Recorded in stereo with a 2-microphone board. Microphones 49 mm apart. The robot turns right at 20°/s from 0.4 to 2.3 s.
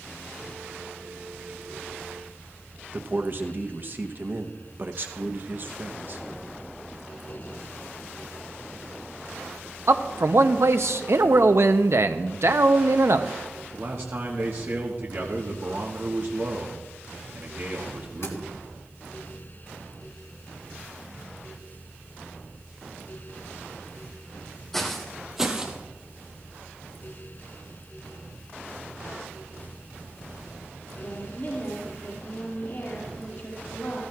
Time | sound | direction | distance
2.9 | a man speaking | 45° right (ahead or behind) | 0.9 m
9.9 | a man speaking | 65° right (ahead or behind) | 0.7 m
13.7 | a man speaking | 50° right (ahead or behind) | 1.3 m
18.2 | a thud | 70° left (ahead or behind) | 2.0 m
24.7 | footsteps | 5° left (ahead or behind) | 2.5 m
31.0 | a woman speaking | 55° left (ahead or behind) | 2.5 m